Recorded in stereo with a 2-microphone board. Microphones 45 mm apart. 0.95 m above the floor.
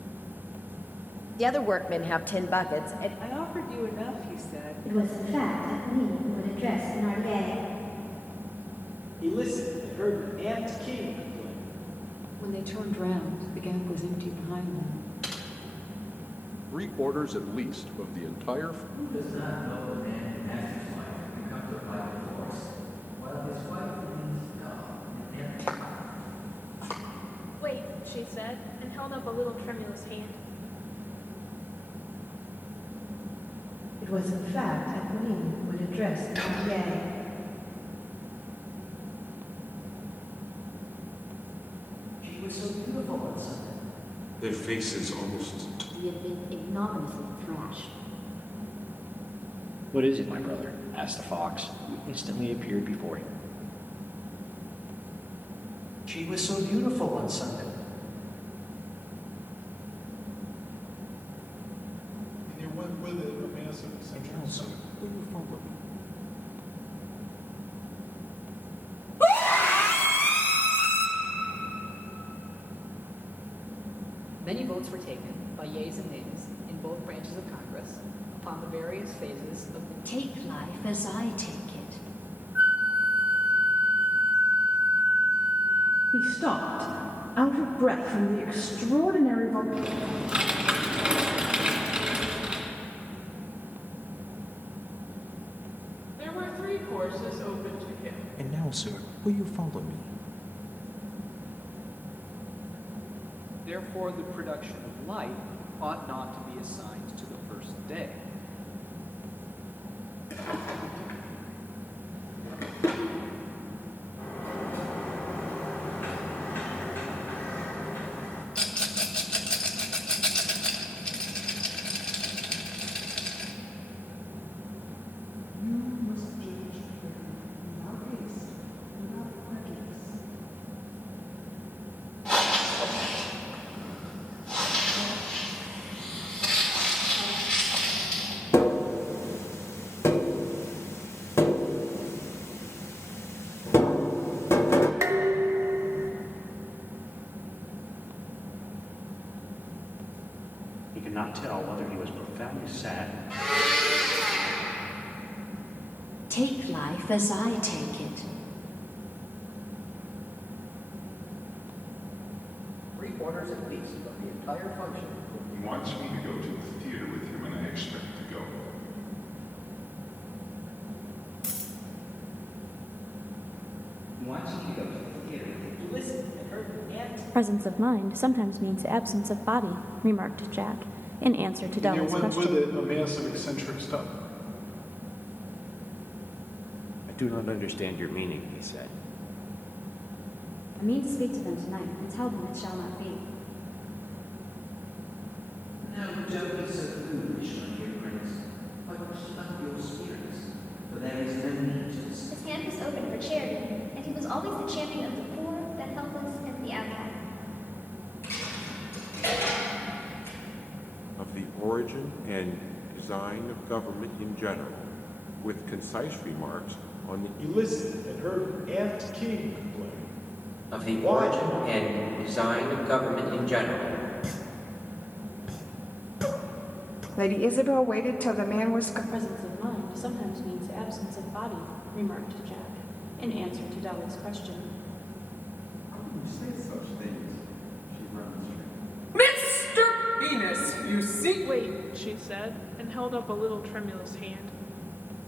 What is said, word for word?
The other workmen have tin buckets, and I offered you enough, he said. It was the fact that we would address Thenardier. He listened and heard Aunt King complain. When they turned round, the gap was empty behind them. Three quarters at least of the entire... Who does not know the man who has his wife and becomes a vital force, while his wife remains dumb and empty? Wait, she said, and held up a little tremulous hand. It was in fact Eponine who would address Thenardier. She was so beautiful on Sunday. Their faces almost... We have been ignominiously thrashed. What is it, my brother? Asked the fox, who instantly appeared before him. She was so beautiful on Sunday. And there went with it a massive central suit. Many votes were taken, by yeas and nays, in both branches of Congress, upon the various phases of the... Take life as I take it. He stopped, out of breath from the extraordinary volcano. There were three courses open to him. And now, sir, will you follow me? Therefore, the production of light ought not to be assigned to the first day. Not tell whether he was profoundly sad. Take life as I take it. Three quarters at least of the entire function. He wants me to go to the theater with him, and I expect to go. He wants me to go to the theater with him. To listen and heard and... Presence of mind sometimes means absence of body, remarked Jack, in answer to Della's question. And there went with it a mass of eccentric stuff. I do not understand your meaning, he said. I mean to speak to them tonight and tell them it shall not be. No, don't be so foolish, my dear Prince, but keep up your spirits, for there is no need to... His hand was open for charity, and he was always the champion of the poor, the helpless, and the outcast. Of the origin and design of government in general, with concise remarks on the... He listened and heard Aunt King complain. Of the origin and design of government in general. Lady Isabel waited till the man was... Presence of mind sometimes means absence of body, remarked Jack, in answer to Della's question. How can you say such things? She remonstrated. Mister Venus, you see... Wait, she said, and held up a little tremulous hand.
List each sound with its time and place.
1.4 s a woman speaking: 5° left (ahead or behind), 0.7 m; by 3.1 s 70° left (ahead or behind), 0.6 m
3.2 s a woman speaking: 10° left (ahead or behind), 1.7 m
4.8 s a woman speaking: 45° left (ahead or behind), 3 m
9.2 s a man speaking: 5° left (ahead or behind), 3 m
12.4 s a woman speaking: 40° left (ahead or behind), 1.9 m
15.2 s typing on a keyboard: 10° left (ahead or behind), 2 m
16.7 s a man speaking: 10° right (ahead or behind), 0.7 m
18.9 s a man speaking: 85° left, 5.5 m
25.6 s footsteps: 45° left (ahead or behind), 1.4 m; by 27.0 s 55° left (ahead or behind), 2 m
27.6 s a woman speaking: 55° left (ahead or behind), 1.2 m
34.0 s a woman speaking: 40° left (ahead or behind), 3.5 m
36.4 s whispering: 10° left (ahead or behind), 6 m
42.2 s a man speaking: 45° left (ahead or behind), 8 m
44.4 s a man speaking: centre (ahead or behind), 2.5 m
46.0 s a woman speaking: 25° right (ahead or behind), 1.9 m
49.9 s a man speaking: 25° right (ahead or behind), 0.9 m
56.1 s a man speaking: 10° right (ahead or behind), 3 m
62.5 s a man speaking: 15° left (ahead or behind), 3 m
64.1 s a man speaking: 50° left (ahead or behind), 1.5 m
69.2 s a scream: 60° left (ahead or behind), 2 m
74.4 s a man speaking: 30° right (ahead or behind), 1.3 m
80.0 s a woman speaking: 40° left (ahead or behind), 1.7 m
82.5 s a flute: 40° right (ahead or behind), 1.2 m
86.1 s a woman speaking: 40° left (ahead or behind), 1.2 m
89.7 s typing on a keyboard: 20° right (ahead or behind), 2 m
96.2 s a woman speaking: 30° left (ahead or behind), 4 m
98.4 s a man speaking: centre (ahead or behind), 0.6 m
103.7 s a man speaking: 30° right (ahead or behind), 0.9 m
110.3 s a drawer: 75° left (ahead or behind), 3 m
114.2 s a sliding door: 50° left (ahead or behind), 2.5 m
118.5 s a rattle: 20° left (ahead or behind), 1.4 m
125.4 s a woman speaking: 45° left (ahead or behind), 4.5 m
132.2 s breathing: 20° left (ahead or behind), 3.5 m
138.5 s tapping: 80° left, 0.8 m
145.0 s dishes clattering: 85° right, 0.6 m
150.9 s a man speaking: 25° left (ahead or behind), 2.5 m
153.3 s a blender: 15° left (ahead or behind), 4 m
156.3 s a woman speaking: 60° left (ahead or behind), 1.8 m
163.0 s a man speaking: 55° left (ahead or behind), 4 m
165.5 s a man speaking: 20° left (ahead or behind), 6.5 m
171.4 s a dropped coin: 10° left (ahead or behind), 3 m
174.2 s a man speaking: 40° left (ahead or behind), 4 m
175.8 s a man speaking: 45° left (ahead or behind), 5.5 m
177.3 s a woman speaking: 55° right (ahead or behind), 0.5 m
181.8 s a man speaking: 35° left (ahead or behind), 2.5 m
187.1 s a man speaking: 65° left (ahead or behind), 0.6 m
190.8 s a woman speaking: 65° left (ahead or behind), 1.4 m
195.7 s a man speaking: 40° left (ahead or behind), 7 m
202.3 s a woman speaking: 20° left (ahead or behind), 5 m
208.2 s a dropped coin: 65° left (ahead or behind), 6 m
211.2 s a man speaking: 55° left (ahead or behind), 0.6 m
217.4 s a man speaking: 20° right (ahead or behind), 1.7 m
220.7 s a man speaking: 15° left (ahead or behind), 4 m
224.2 s a pop: 5° right (ahead or behind), 2.5 m
227.2 s a woman speaking: 35° left (ahead or behind), 0.9 m
229.1 s a woman speaking: 10° left (ahead or behind), 3 m
235.9 s a man speaking: 85° left, 6.5 m
239.2 s a shout: 55° left (ahead or behind), 1.5 m
241.4 s a woman speaking: 25° right (ahead or behind), 0.7 m